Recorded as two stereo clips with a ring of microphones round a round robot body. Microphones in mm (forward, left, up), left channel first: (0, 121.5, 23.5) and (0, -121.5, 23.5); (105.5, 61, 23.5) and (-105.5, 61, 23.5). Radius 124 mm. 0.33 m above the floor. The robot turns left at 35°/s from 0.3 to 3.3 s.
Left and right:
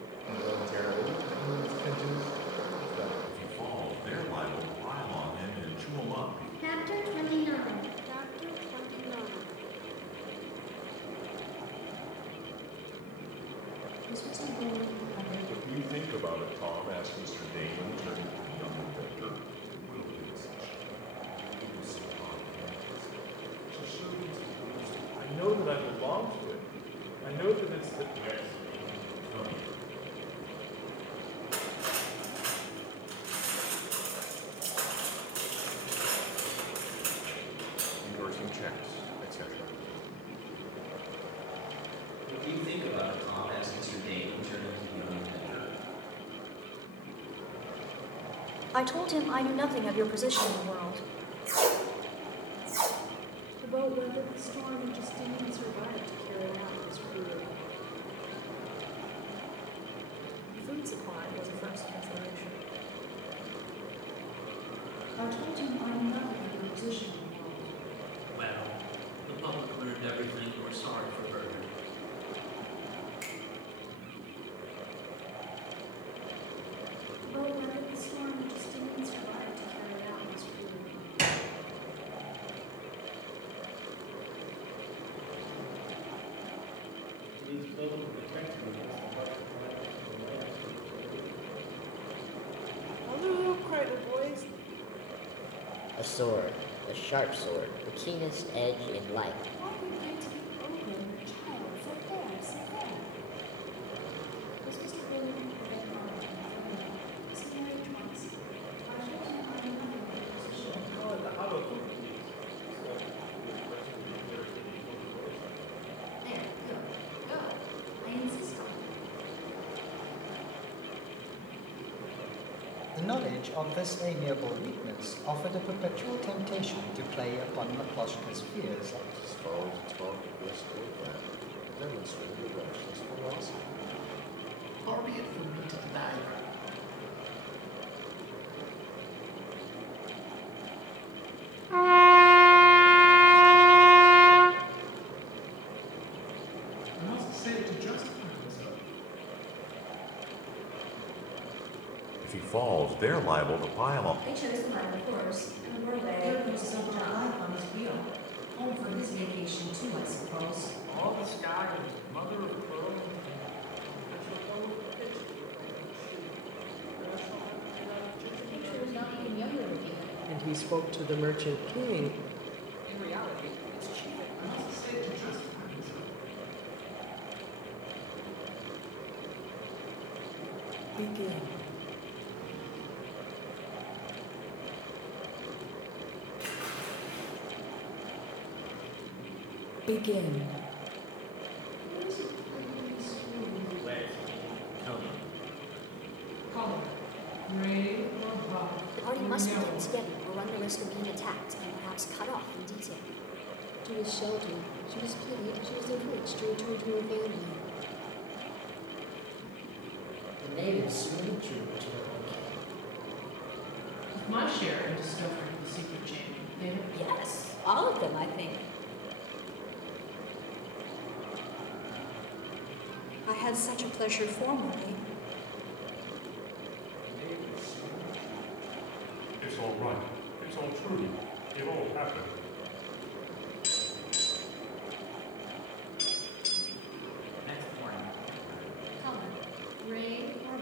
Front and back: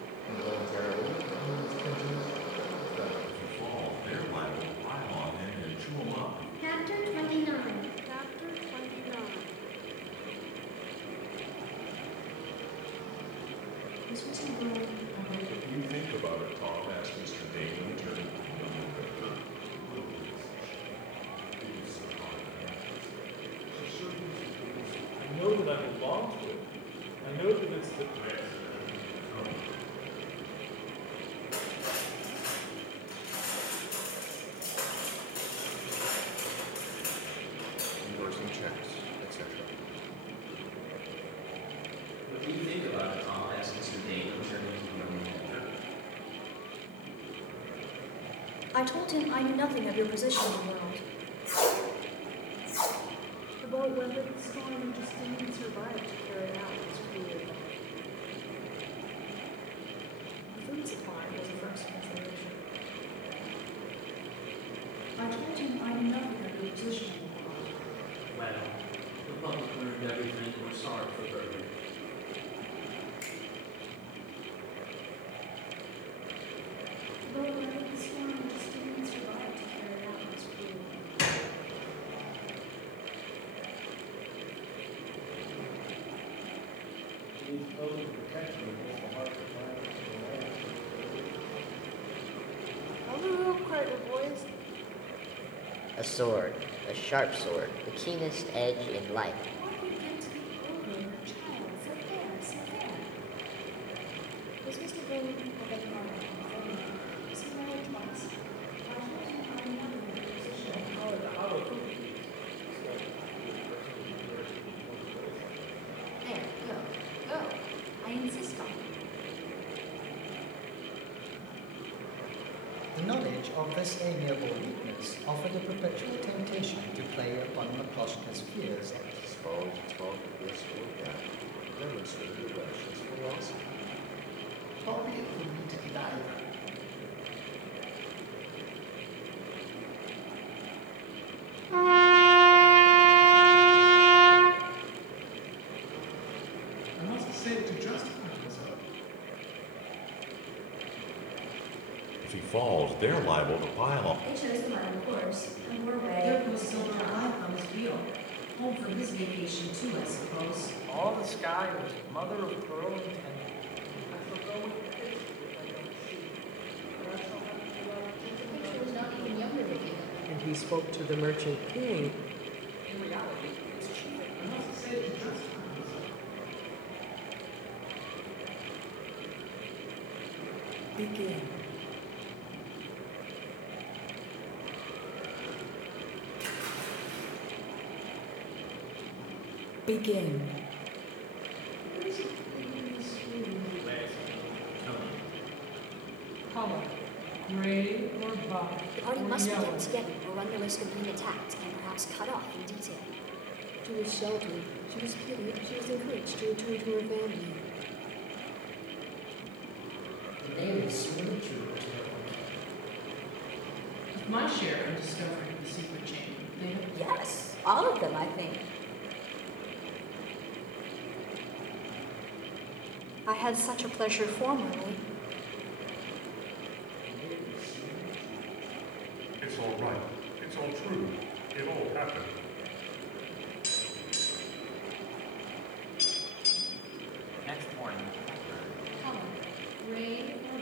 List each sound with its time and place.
0.3 s a man speaking: 45° right, 1.2 m; by 3.2 s 150° right, 1.2 m
3.3 s a man speaking: straight ahead, 5 m
6.6 s a woman speaking: 40° left, 4.5 m
8.1 s a woman speaking: 125° right, 1.0 m
14.1 s a woman speaking: 15° left, 3.5 m
15.5 s a man speaking: 160° right, 1.3 m
19.8 s a man speaking: 95° right, 4 m
25.2 s a man speaking: 20° left, 1.5 m
28.1 s a man speaking: 30° right, 6 m
31.5 s cutlery clinking: 55° right, 2 m
38.0 s a man speaking: 155° left, 1.2 m
42.3 s a man speaking: 135° right, 6.5 m
48.7 s a woman speaking: straight ahead, 1.2 m
50.3 s tape being pulled: 45° right, 1.6 m
53.6 s a woman speaking: 75° right, 0.9 m
60.5 s a woman speaking: 30° right, 1.5 m
65.2 s a woman speaking: 25° left, 5 m
68.3 s a man speaking: 75° right, 4 m
73.2 s a finger snap: straight ahead, 4 m
77.2 s a woman speaking: 125° right, 3 m
81.2 s a gunshot: 30° right, 1.2 m
87.4 s a man speaking: 70° right, 2 m
93.1 s a woman speaking: 125° right, 1.0 m
96.0 s a man speaking: 80° left, 0.9 m
99.6 s a woman speaking: 165° left, 2.5 m
104.6 s a woman speaking: 55° left, 6.5 m
108.9 s a woman speaking: 55° right, 7.5 m
110.7 s a man speaking: 150° left, 1.8 m
116.2 s a woman speaking: 95° left, 3.5 m
123.0 s a man speaking: 175° left, 1.7 m
129.1 s a man speaking: 135° right, 1.1 m
134.9 s a man speaking: 115° right, 2.5 m
141.7 s a trumpet: 165° right, 1.3 m
147.0 s a man speaking: 35° left, 6 m
152.2 s a man speaking: 20° left, 1.0 m
154.2 s a woman speaking: 145° right, 6.5 m
156.2 s a woman speaking: 20° right, 7.5 m
160.9 s a man speaking: 90° left, 3 m
164.1 s a woman speaking: 75° right, 1.9 m
168.4 s a woman speaking: 150° left, 1.5 m
170.3 s a woman speaking: 125° right, 0.9 m
172.9 s a man speaking: 140° right, 1.9 m
174.4 s a man speaking: 95° right, 6.5 m
181.0 s a woman speaking: 155° left, 1.5 m
186.4 s a splash: 175° right, 5 m
189.9 s a woman speaking: 35° left, 1.1 m
191.8 s a woman speaking: 65° right, 7 m
193.8 s a man speaking: 175° right, 4.5 m
196.5 s a woman speaking: 85° left, 3 m
199.0 s a woman speaking: 140° left, 1.1 m
203.8 s a woman speaking: 115° left, 1.1 m
210.4 s a man speaking: 20° right, 3.5 m
214.1 s a woman speaking: 35° left, 6.5 m
216.9 s a woman speaking: 115° left, 1.4 m
223.3 s a woman speaking: 100° left, 1.0 m
227.0 s a man speaking: 110° right, 2 m
229.4 s a man speaking: 150° left, 3 m
233.6 s tapping: 40° left, 5 m
237.4 s a man speaking: 85° left, 3 m
239.0 s a woman speaking: 125° right, 2 m